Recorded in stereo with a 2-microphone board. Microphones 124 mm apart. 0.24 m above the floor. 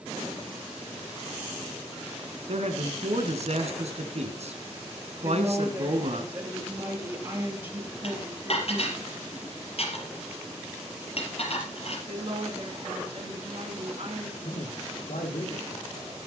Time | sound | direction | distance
2.5 | a man speaking | 60° right (ahead or behind) | 2.5 m
5.2 | a woman speaking | 35° right (ahead or behind) | 3.5 m
8.0 | dishes clattering | 55° left (ahead or behind) | 4 m
12.1 | a woman speaking | 50° right (ahead or behind) | 3 m
14.4 | a man speaking | 65° left (ahead or behind) | 9 m